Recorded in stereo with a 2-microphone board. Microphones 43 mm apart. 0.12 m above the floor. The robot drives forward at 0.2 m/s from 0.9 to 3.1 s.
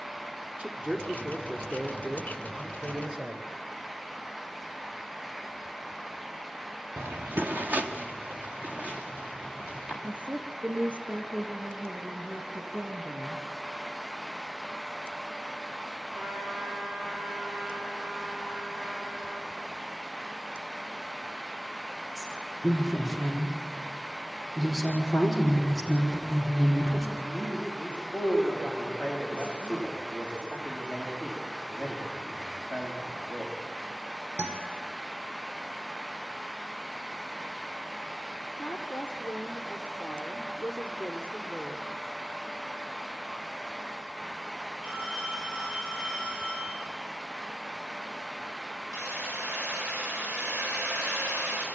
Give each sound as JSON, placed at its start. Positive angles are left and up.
{"t": 0.6, "sound": "a man speaking", "side_deg": -30, "distance_m": 1.9}
{"t": 7.0, "sound": "footsteps", "side_deg": -65, "distance_m": 0.7}
{"t": 10.0, "sound": "a woman speaking", "side_deg": -45, "distance_m": 3.0}
{"t": 16.1, "sound": "a trumpet", "side_deg": -60, "distance_m": 4.5}
{"t": 22.2, "sound": "a woman speaking", "side_deg": 0, "distance_m": 5.0}
{"t": 27.2, "sound": "a man speaking", "side_deg": -25, "distance_m": 7.5}
{"t": 28.8, "sound": "a man speaking", "side_deg": -35, "distance_m": 7.5}
{"t": 34.4, "sound": "a guitar", "side_deg": -75, "distance_m": 2.5}
{"t": 38.6, "sound": "a woman speaking", "side_deg": 55, "distance_m": 4.0}
{"t": 44.8, "sound": "a phone ringing", "side_deg": -75, "distance_m": 9.5}
{"t": 48.9, "sound": "hammering", "side_deg": -85, "distance_m": 5.5}